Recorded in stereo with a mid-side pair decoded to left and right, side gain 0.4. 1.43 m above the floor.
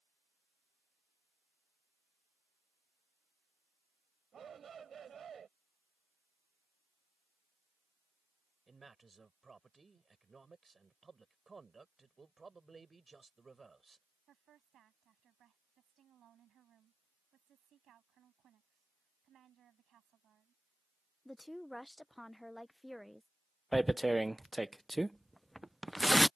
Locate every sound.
4.3 s a shout: 50° right
8.7 s a man speaking: 25° right
14.3 s a woman speaking: 65° right
21.2 s a woman speaking: 15° left
23.7 s tearing paper: 5° right